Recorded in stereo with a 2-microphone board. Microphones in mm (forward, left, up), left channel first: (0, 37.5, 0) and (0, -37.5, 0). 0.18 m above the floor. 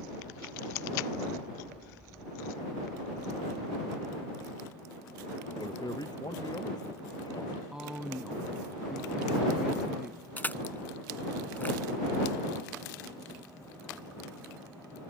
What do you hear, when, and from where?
5.6 s a man speaking: 65° left (ahead or behind)
7.7 s a woman speaking: 10° right (ahead or behind)
10.4 s crushing: 25° left (ahead or behind)